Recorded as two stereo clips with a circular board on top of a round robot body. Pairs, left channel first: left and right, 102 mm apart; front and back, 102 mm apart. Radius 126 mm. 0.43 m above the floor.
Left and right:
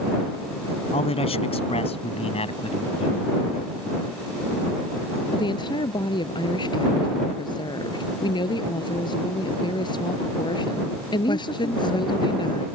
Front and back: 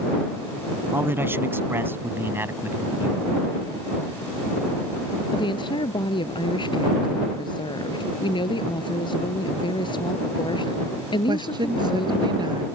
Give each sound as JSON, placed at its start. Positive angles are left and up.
{"t": 0.9, "sound": "a man speaking", "azimuth_deg": 110}
{"t": 5.3, "sound": "a woman speaking", "azimuth_deg": 45}
{"t": 11.3, "sound": "a woman speaking", "azimuth_deg": 135}